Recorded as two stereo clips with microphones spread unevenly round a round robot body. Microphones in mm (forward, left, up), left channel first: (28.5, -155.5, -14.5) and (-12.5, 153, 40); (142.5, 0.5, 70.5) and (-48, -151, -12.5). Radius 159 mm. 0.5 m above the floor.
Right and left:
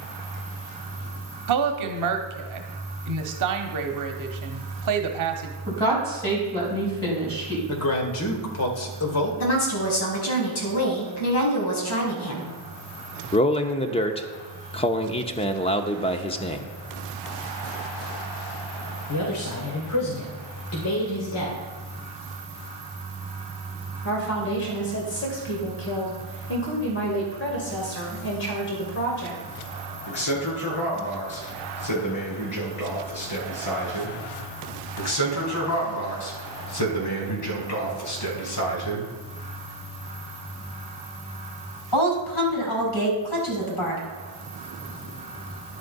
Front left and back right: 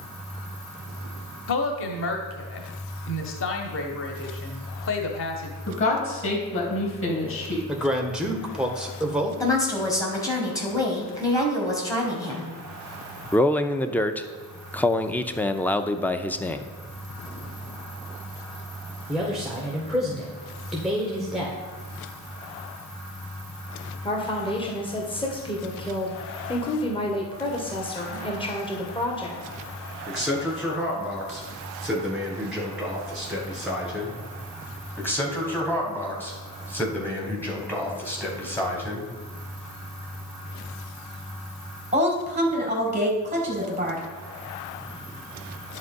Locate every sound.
1.5 s a woman speaking: 85° left, 1.2 m
5.7 s a woman speaking: 5° right, 4 m
7.7 s a man speaking: 70° right, 2 m
9.4 s a woman speaking: 45° right, 3.5 m
13.3 s a man speaking: 80° right, 0.8 m
19.1 s a man speaking: 65° right, 2 m
24.1 s a woman speaking: 40° right, 2.5 m
30.1 s a man speaking: 55° right, 6 m
35.0 s a man speaking: 50° right, 4 m
41.9 s a woman speaking: 85° right, 4.5 m